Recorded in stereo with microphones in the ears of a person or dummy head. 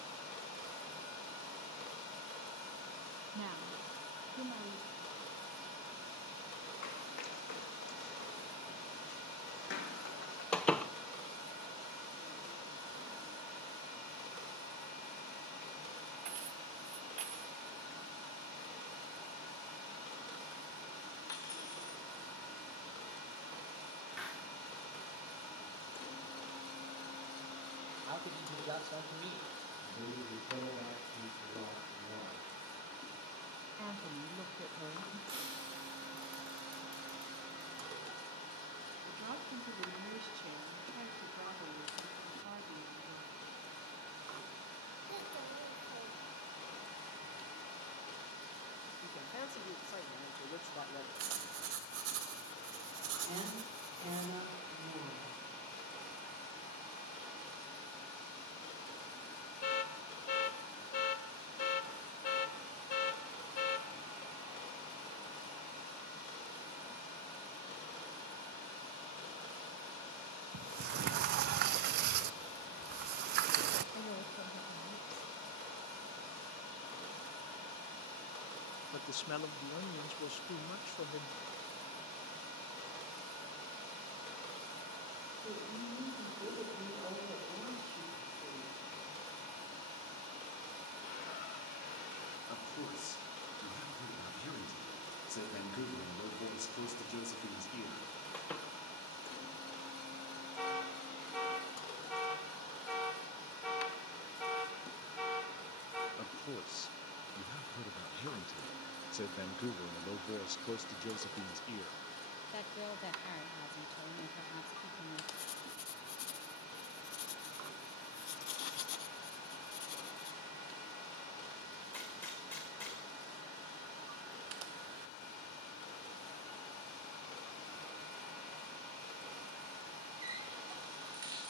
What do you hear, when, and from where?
3.4 s a woman speaking: 80° right, 0.6 m; by 5.3 s 20° right (ahead or behind), 2.5 m
6.8 s running footsteps: 60° left (ahead or behind), 6.5 m; by 10.4 s 75° left (ahead or behind), 6.5 m
10.5 s a door slam: 5° left (ahead or behind), 0.7 m
16.2 s keys jangling: 35° right (ahead or behind), 0.8 m
21.3 s cutlery clinking: 25° left (ahead or behind), 1.2 m
24.1 s a hiss: centre (ahead or behind), 3.5 m
28.1 s a man speaking: 30° right (ahead or behind), 1.9 m
29.8 s a man speaking: 15° right (ahead or behind), 9 m
33.8 s a woman speaking: 15° right (ahead or behind), 1.1 m
35.3 s frying: 20° right (ahead or behind), 7 m
39.0 s a woman speaking: 65° right (ahead or behind), 2.5 m
45.1 s a child speaking: 70° right (ahead or behind), 1.5 m
49.0 s a man speaking: 40° left (ahead or behind), 1.1 m
51.1 s writing: 80° right, 3.5 m
53.3 s a woman speaking: 30° right (ahead or behind), 4.5 m
59.6 s an alarm: 45° left (ahead or behind), 1.6 m
70.5 s a sliding door: 55° right (ahead or behind), 0.7 m
73.9 s a woman speaking: 50° left (ahead or behind), 1.1 m
78.9 s a woman speaking: 80° left, 0.6 m
85.4 s a woman speaking: 25° right (ahead or behind), 6.5 m
91.0 s a squeak: 45° left (ahead or behind), 0.8 m
92.5 s a man speaking: 85° left, 3.5 m
98.3 s a door slam: 15° left (ahead or behind), 2 m
100.6 s an alarm: centre (ahead or behind), 6.5 m
106.2 s a man speaking: 25° left (ahead or behind), 0.5 m
112.5 s a woman speaking: 30° left (ahead or behind), 0.9 m
115.3 s writing: 50° left (ahead or behind), 0.8 m
121.9 s a gunshot: 15° left (ahead or behind), 5.5 m
130.2 s a running tap: 20° right (ahead or behind), 2.5 m